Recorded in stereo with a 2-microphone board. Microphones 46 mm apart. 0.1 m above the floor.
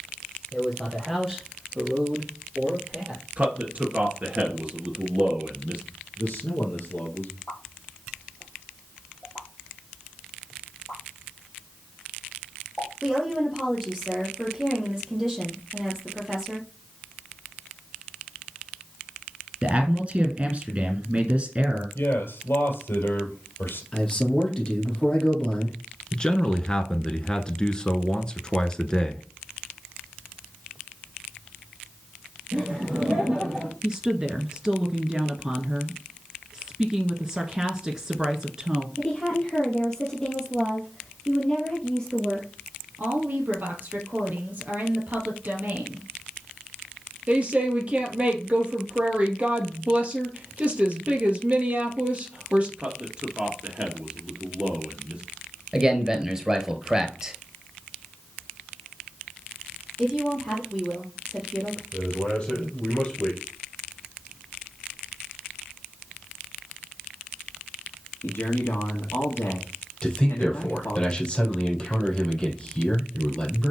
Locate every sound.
0.5 s a man speaking: 5° right (ahead or behind), 4 m; by 3.2 s 30° right (ahead or behind), 4.5 m
3.4 s a man speaking: 35° right (ahead or behind), 1.8 m
6.2 s a man speaking: 20° left (ahead or behind), 2.5 m
7.5 s a pop: 10° left (ahead or behind), 2.5 m
13.0 s a woman speaking: 15° right (ahead or behind), 4 m
19.6 s a man speaking: 30° right (ahead or behind), 2.5 m
21.9 s a man speaking: 60° left (ahead or behind), 2.5 m
23.9 s a man speaking: 10° left (ahead or behind), 4 m
26.1 s a man speaking: 20° left (ahead or behind), 1.1 m
32.5 s laughter: 25° right (ahead or behind), 3 m
33.8 s a woman speaking: 20° right (ahead or behind), 1.2 m
39.0 s a woman speaking: 15° left (ahead or behind), 3 m
43.0 s a woman speaking: 50° right (ahead or behind), 3 m
47.3 s a woman speaking: 30° right (ahead or behind), 2.5 m
52.8 s a man speaking: 25° right (ahead or behind), 1.8 m
55.7 s a man speaking: 15° right (ahead or behind), 1.6 m
60.0 s a woman speaking: 15° right (ahead or behind), 4 m
61.9 s a man speaking: 25° left (ahead or behind), 3.5 m
68.2 s a man speaking: 60° left (ahead or behind), 2.0 m
70.0 s a man speaking: 15° left (ahead or behind), 4 m